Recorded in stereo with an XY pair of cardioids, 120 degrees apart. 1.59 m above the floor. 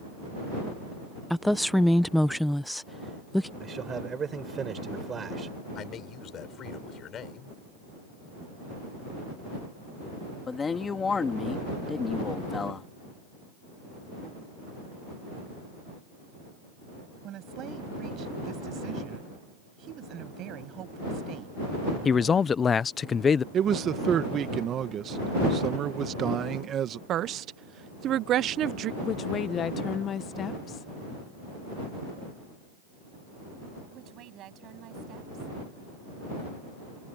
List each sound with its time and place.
1.3 s a woman speaking: 5° left
3.6 s a man speaking: 35° right
5.8 s a man speaking: 55° left
10.5 s a man speaking: 30° left
17.2 s a woman speaking: 65° right
22.1 s a man speaking: 35° left
23.5 s a man speaking: 55° right
27.1 s a woman speaking: 60° right
29.0 s a woman speaking: 50° left
33.9 s a woman speaking: 70° right